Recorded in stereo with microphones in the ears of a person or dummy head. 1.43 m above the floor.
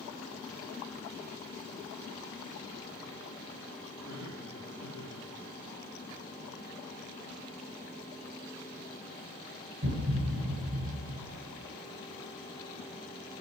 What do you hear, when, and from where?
4.0 s laughter: 75° left (ahead or behind), 1.8 m
9.8 s a thud: 30° right (ahead or behind), 1.7 m